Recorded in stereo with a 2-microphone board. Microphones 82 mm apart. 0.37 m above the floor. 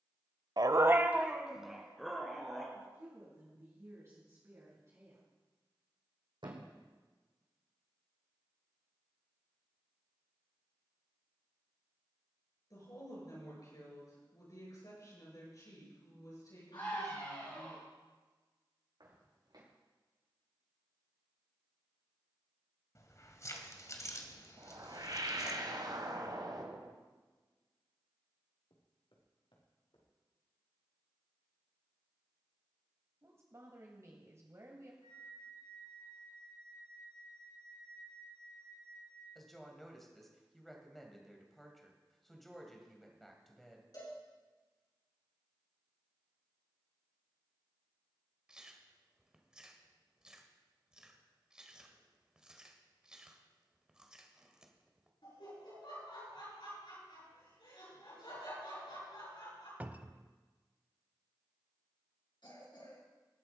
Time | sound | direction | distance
0.6 | a dog barking | 55° right (ahead or behind) | 0.6 m
2.7 | a woman speaking | 35° right (ahead or behind) | 3.5 m
6.4 | a thud | 70° right (ahead or behind) | 3 m
12.7 | a woman speaking | 50° left (ahead or behind) | 7 m
16.7 | a scream | 65° left (ahead or behind) | 4.5 m
19.0 | footsteps | 55° right (ahead or behind) | 6 m
22.9 | keys jangling | 40° left (ahead or behind) | 1.3 m
24.6 | a whoosh | 55° right (ahead or behind) | 1.6 m
28.7 | footsteps | 85° left | 4 m
33.2 | a woman speaking | 40° right (ahead or behind) | 1.6 m
35.0 | a flute | 80° right | 6 m
39.4 | a woman speaking | 5° left (ahead or behind) | 2.5 m
43.9 | a cowbell | 55° left (ahead or behind) | 5.5 m
48.5 | chewing | 10° right (ahead or behind) | 1.4 m
55.2 | laughter | 80° left | 7 m
59.8 | a cupboard door | 20° right (ahead or behind) | 0.6 m
62.4 | a cough | 70° left (ahead or behind) | 5 m